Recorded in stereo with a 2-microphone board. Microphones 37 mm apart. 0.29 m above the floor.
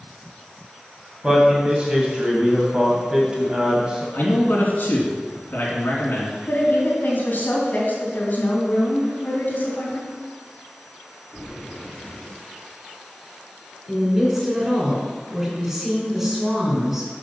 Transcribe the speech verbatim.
But in this history, we have thought fit to add... So I know but of two that I can recommend. Could it be that things were so fixed that there was no room for their disappointment? In the midst of it all were to be seen the swans,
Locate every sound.
1.2 s a man speaking: 25° right (ahead or behind), 1.7 m
4.1 s a man speaking: 70° left (ahead or behind), 3 m
6.5 s a woman speaking: 60° left (ahead or behind), 2.5 m
11.3 s a splash: 10° left (ahead or behind), 3.5 m
13.9 s a woman speaking: 10° right (ahead or behind), 3 m